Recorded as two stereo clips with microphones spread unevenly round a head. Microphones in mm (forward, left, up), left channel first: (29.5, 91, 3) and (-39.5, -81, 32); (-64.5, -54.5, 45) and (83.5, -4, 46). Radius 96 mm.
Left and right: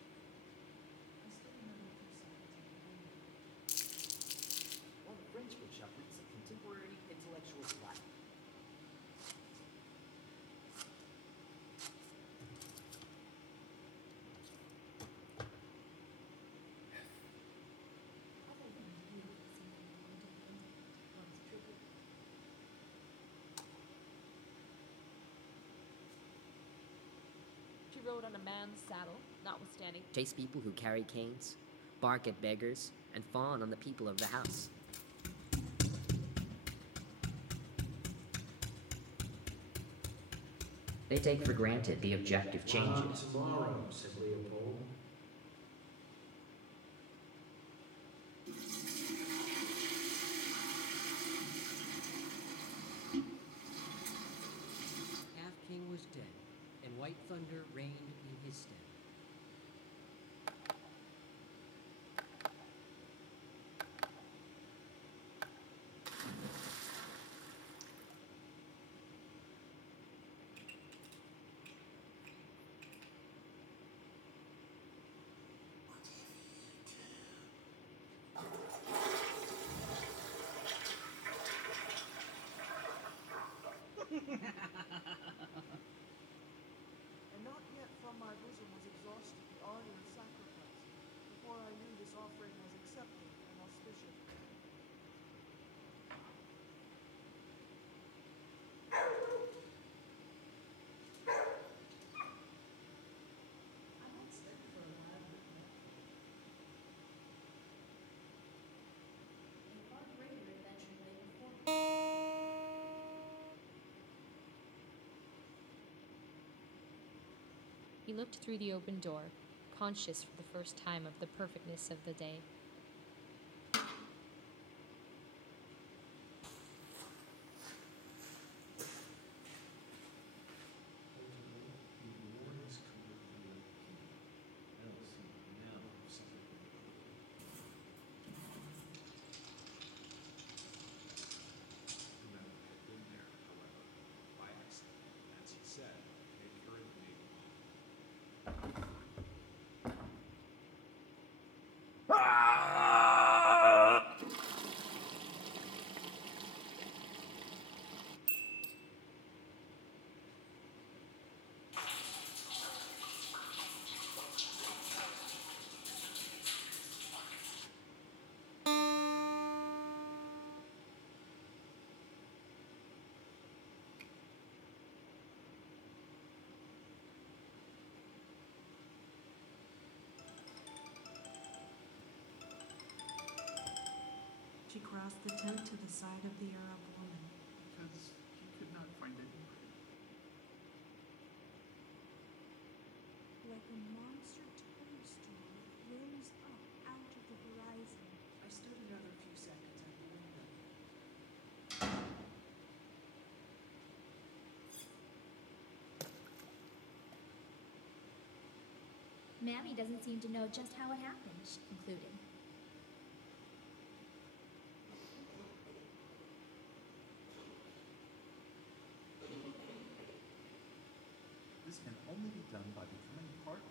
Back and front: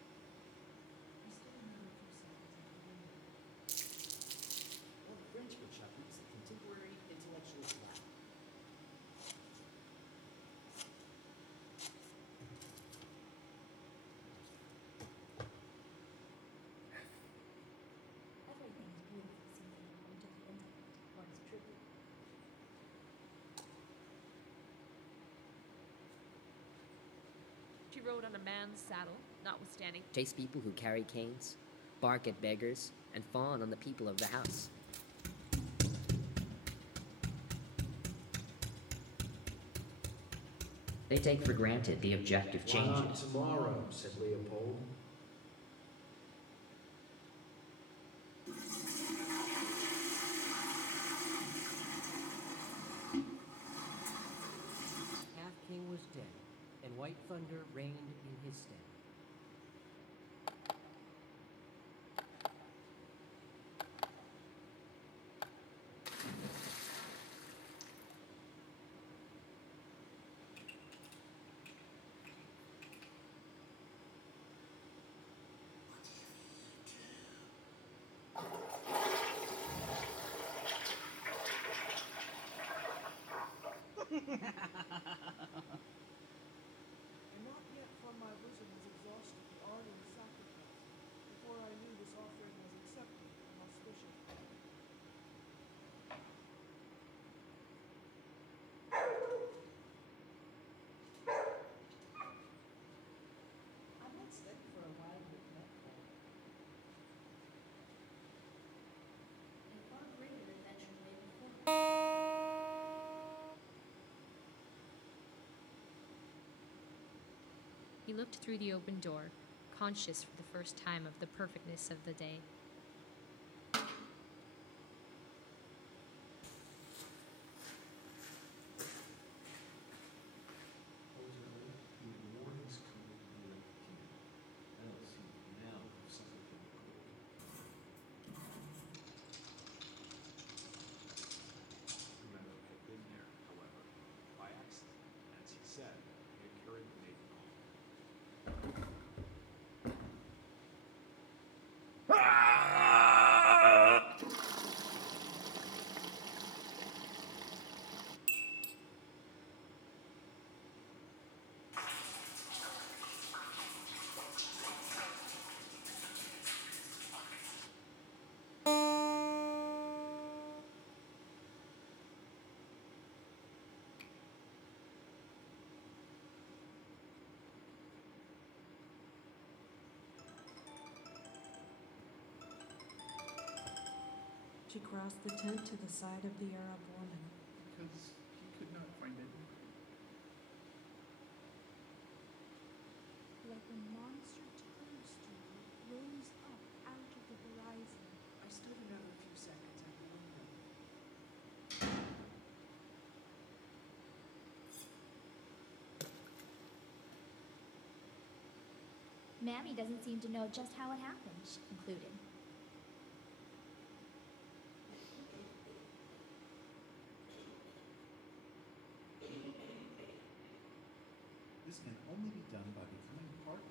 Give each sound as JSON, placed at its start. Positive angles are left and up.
{"t": 1.2, "sound": "a woman speaking", "azimuth_deg": 175, "distance_m": 7.5}
{"t": 3.7, "sound": "crumpling", "azimuth_deg": 80, "distance_m": 1.8}
{"t": 5.0, "sound": "a man speaking", "azimuth_deg": 150, "distance_m": 3.0}
{"t": 7.6, "sound": "scissors", "azimuth_deg": -115, "distance_m": 1.1}
{"t": 12.4, "sound": "a drawer", "azimuth_deg": 135, "distance_m": 1.1}
{"t": 16.9, "sound": "whispering", "azimuth_deg": 120, "distance_m": 5.5}
{"t": 18.5, "sound": "a woman speaking", "azimuth_deg": -130, "distance_m": 5.0}
{"t": 23.6, "sound": "a splash", "azimuth_deg": 80, "distance_m": 1.3}
{"t": 27.9, "sound": "a woman speaking", "azimuth_deg": 0, "distance_m": 0.6}
{"t": 30.1, "sound": "a man speaking", "azimuth_deg": -135, "distance_m": 0.6}
{"t": 34.2, "sound": "tape being pulled", "azimuth_deg": 40, "distance_m": 2.5}
{"t": 41.1, "sound": "a man speaking", "azimuth_deg": -155, "distance_m": 1.9}
{"t": 42.6, "sound": "a man speaking", "azimuth_deg": -135, "distance_m": 6.0}
{"t": 48.5, "sound": "a toilet flushing", "azimuth_deg": -85, "distance_m": 2.0}
{"t": 55.3, "sound": "a man speaking", "azimuth_deg": 95, "distance_m": 1.5}
{"t": 60.5, "sound": "an alarm clock", "azimuth_deg": -105, "distance_m": 0.7}
{"t": 66.0, "sound": "a splash", "azimuth_deg": -140, "distance_m": 1.6}
{"t": 70.5, "sound": "a pop", "azimuth_deg": -140, "distance_m": 5.5}
{"t": 75.9, "sound": "whispering", "azimuth_deg": -175, "distance_m": 3.5}
{"t": 78.3, "sound": "a toilet flushing", "azimuth_deg": -80, "distance_m": 1.3}
{"t": 84.0, "sound": "laughter", "azimuth_deg": -55, "distance_m": 0.7}
{"t": 87.3, "sound": "a woman speaking", "azimuth_deg": 140, "distance_m": 1.7}
{"t": 94.3, "sound": "a drawer", "azimuth_deg": -95, "distance_m": 3.5}
{"t": 98.9, "sound": "a dog barking", "azimuth_deg": 105, "distance_m": 1.4}
{"t": 104.0, "sound": "a woman speaking", "azimuth_deg": -130, "distance_m": 5.0}
{"t": 109.7, "sound": "a woman speaking", "azimuth_deg": 145, "distance_m": 9.0}
{"t": 111.7, "sound": "a guitar", "azimuth_deg": -60, "distance_m": 0.7}
{"t": 118.1, "sound": "a woman speaking", "azimuth_deg": -175, "distance_m": 0.5}
{"t": 123.7, "sound": "a snare drum", "azimuth_deg": 105, "distance_m": 2.5}
{"t": 126.4, "sound": "footsteps", "azimuth_deg": 160, "distance_m": 2.0}
{"t": 131.2, "sound": "a man speaking", "azimuth_deg": -145, "distance_m": 6.0}
{"t": 137.4, "sound": "writing", "azimuth_deg": -160, "distance_m": 8.0}
{"t": 138.9, "sound": "typing on a keyboard", "azimuth_deg": -155, "distance_m": 7.0}
{"t": 142.2, "sound": "a man speaking", "azimuth_deg": 105, "distance_m": 3.0}
{"t": 148.5, "sound": "a thud", "azimuth_deg": 165, "distance_m": 3.0}
{"t": 152.1, "sound": "a scream", "azimuth_deg": -5, "distance_m": 0.7}
{"t": 154.1, "sound": "a toilet flushing", "azimuth_deg": -50, "distance_m": 0.5}
{"t": 158.3, "sound": "a chime", "azimuth_deg": -40, "distance_m": 1.2}
{"t": 161.7, "sound": "dripping", "azimuth_deg": 125, "distance_m": 1.5}
{"t": 168.7, "sound": "a guitar", "azimuth_deg": -85, "distance_m": 1.7}
{"t": 174.0, "sound": "a finger snap", "azimuth_deg": -105, "distance_m": 2.5}
{"t": 180.2, "sound": "a ringtone", "azimuth_deg": 120, "distance_m": 1.4}
{"t": 184.7, "sound": "a woman speaking", "azimuth_deg": -100, "distance_m": 2.0}
{"t": 187.6, "sound": "a man speaking", "azimuth_deg": 55, "distance_m": 2.0}
{"t": 193.4, "sound": "a woman speaking", "azimuth_deg": 110, "distance_m": 1.4}
{"t": 198.4, "sound": "a woman speaking", "azimuth_deg": -150, "distance_m": 3.0}
{"t": 201.7, "sound": "a door slam", "azimuth_deg": 160, "distance_m": 4.0}
{"t": 204.7, "sound": "cutlery clinking", "azimuth_deg": 155, "distance_m": 2.5}
{"t": 206.0, "sound": "a splash", "azimuth_deg": -175, "distance_m": 1.7}
{"t": 209.4, "sound": "a woman speaking", "azimuth_deg": 105, "distance_m": 1.4}
{"t": 214.9, "sound": "a cough", "azimuth_deg": 140, "distance_m": 7.5}
{"t": 221.6, "sound": "a man speaking", "azimuth_deg": 140, "distance_m": 3.5}